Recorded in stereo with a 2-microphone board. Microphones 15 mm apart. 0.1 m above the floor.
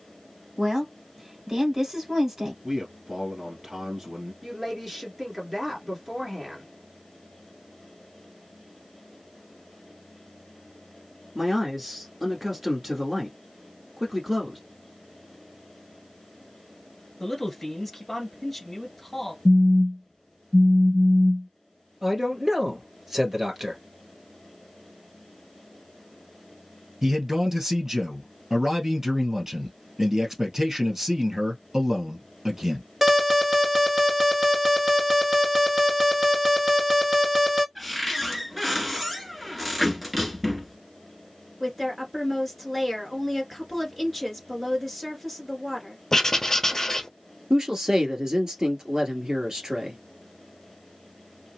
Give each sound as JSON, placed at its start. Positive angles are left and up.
{"t": 0.6, "sound": "a woman speaking", "side_deg": -45, "distance_m": 2.0}
{"t": 2.6, "sound": "a man speaking", "side_deg": -25, "distance_m": 1.7}
{"t": 4.4, "sound": "a woman speaking", "side_deg": -20, "distance_m": 1.6}
{"t": 11.3, "sound": "a man speaking", "side_deg": -10, "distance_m": 1.2}
{"t": 17.2, "sound": "a man speaking", "side_deg": 10, "distance_m": 1.6}
{"t": 19.4, "sound": "a phone buzzing", "side_deg": 35, "distance_m": 0.7}
{"t": 22.0, "sound": "a man speaking", "side_deg": -30, "distance_m": 1.6}
{"t": 27.0, "sound": "a man speaking", "side_deg": -35, "distance_m": 2.0}
{"t": 33.0, "sound": "an alarm", "side_deg": -20, "distance_m": 0.9}
{"t": 37.8, "sound": "a cupboard door", "side_deg": -5, "distance_m": 0.9}
{"t": 41.6, "sound": "a woman speaking", "side_deg": -5, "distance_m": 1.5}
{"t": 46.1, "sound": "writing", "side_deg": 25, "distance_m": 0.7}
{"t": 47.5, "sound": "a man speaking", "side_deg": -45, "distance_m": 1.5}